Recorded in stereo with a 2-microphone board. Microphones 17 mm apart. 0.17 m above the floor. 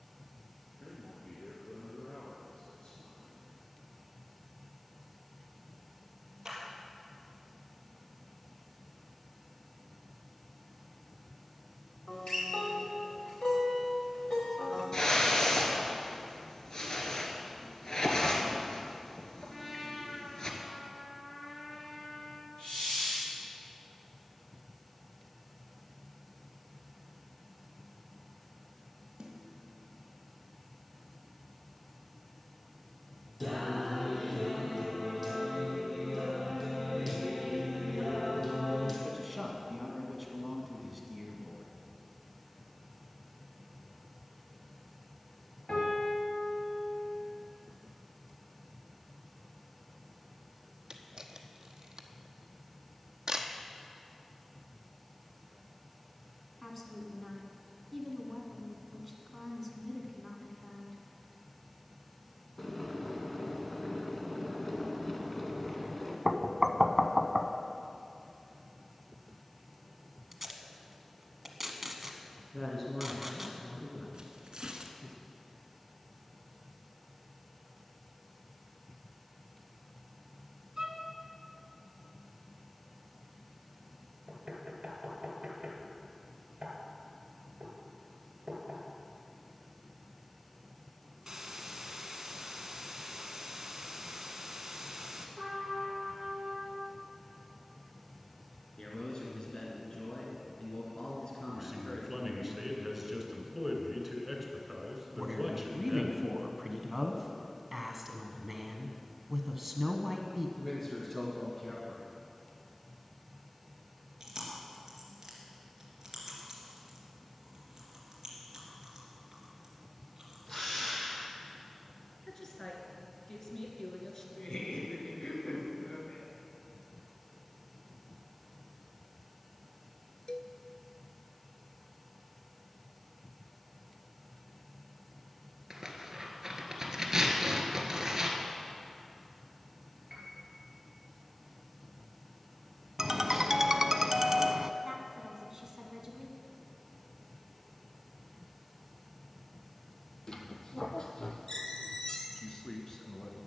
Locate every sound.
0.8 s a man speaking: 65° left (ahead or behind), 2.5 m; by 3.4 s 60° left (ahead or behind), 4 m
6.5 s a clap: 30° right (ahead or behind), 3.5 m
12.1 s a guitar: 75° left (ahead or behind), 4.5 m
14.9 s a whoosh: 45° left (ahead or behind), 1.6 m
19.5 s a trumpet: centre (ahead or behind), 1.9 m
22.6 s a hiss: 85° left, 4.5 m
29.2 s a snare drum: 70° right (ahead or behind), 1.7 m
33.4 s singing: centre (ahead or behind), 2.5 m
39.0 s a man speaking: centre (ahead or behind), 1.7 m
45.7 s a piano: 45° left (ahead or behind), 3.5 m
50.9 s a camera shutter: 40° right (ahead or behind), 1.0 m
56.6 s a woman speaking: 5° left (ahead or behind), 1.8 m
62.6 s boiling: 15° left (ahead or behind), 2 m
66.2 s knocking: 20° right (ahead or behind), 0.7 m
70.3 s tape being pulled: 10° right (ahead or behind), 1.1 m
72.5 s a woman speaking: 5° left (ahead or behind), 1.9 m
74.1 s tearing paper: 50° right (ahead or behind), 1.3 m
80.8 s a violin: 35° right (ahead or behind), 1.9 m
84.3 s knocking: 60° right (ahead or behind), 2 m
91.3 s a hiss: 30° right (ahead or behind), 1.4 m
95.4 s a trumpet: 20° right (ahead or behind), 5 m
98.8 s a man speaking: 55° left (ahead or behind), 2.5 m
101.5 s a man speaking: 5° right (ahead or behind), 2 m
105.2 s a woman speaking: 15° right (ahead or behind), 1.2 m
110.6 s a man speaking: 15° left (ahead or behind), 1.8 m
114.2 s chewing: 30° right (ahead or behind), 3 m
120.5 s a drill: 25° left (ahead or behind), 5.5 m
122.3 s a woman speaking: 35° left (ahead or behind), 2 m
124.3 s laughter: 60° left (ahead or behind), 2.5 m
130.3 s a cowbell: 60° left (ahead or behind), 0.8 m
135.7 s tearing paper: 35° right (ahead or behind), 1.6 m
140.1 s a piano: 30° right (ahead or behind), 3 m
143.0 s a ringtone: 30° right (ahead or behind), 0.5 m
144.8 s a woman speaking: 25° right (ahead or behind), 1.8 m
150.3 s a squeak: 45° left (ahead or behind), 1.2 m
152.3 s a man speaking: 35° left (ahead or behind), 1.7 m